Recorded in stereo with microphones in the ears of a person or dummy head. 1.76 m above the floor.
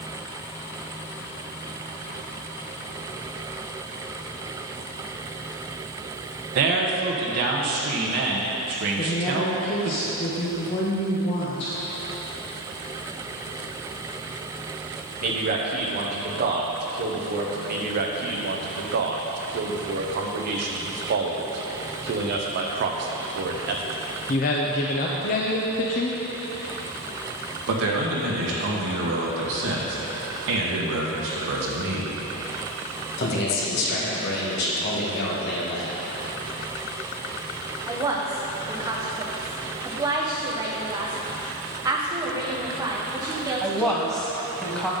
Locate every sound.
6.5 s a man speaking: 50° right (ahead or behind), 1.3 m
9.0 s a woman speaking: 25° left (ahead or behind), 0.8 m
15.2 s a man speaking: 45° right (ahead or behind), 1.3 m
17.7 s a man speaking: 55° right (ahead or behind), 1.0 m
24.3 s a man speaking: 35° left (ahead or behind), 0.6 m
27.7 s a man speaking: 70° right (ahead or behind), 1.7 m
33.2 s a man speaking: 60° left (ahead or behind), 1.8 m
37.9 s a woman speaking: 15° right (ahead or behind), 1.4 m
43.6 s a woman speaking: 5° left (ahead or behind), 1.4 m